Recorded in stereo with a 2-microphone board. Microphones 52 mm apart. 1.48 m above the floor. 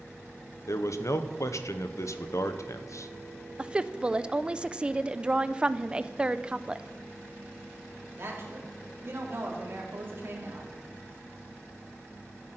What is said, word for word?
There was no question of this with our tents. A fifth bullet only succeeded in drawing from him a third couplet. Naturally, you don't know if the miracle is a trademark.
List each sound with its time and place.
0.7 s a man speaking: 75° left (ahead or behind), 1.1 m
3.6 s a woman speaking: 15° right (ahead or behind), 0.5 m
8.2 s a woman speaking: 45° right (ahead or behind), 4 m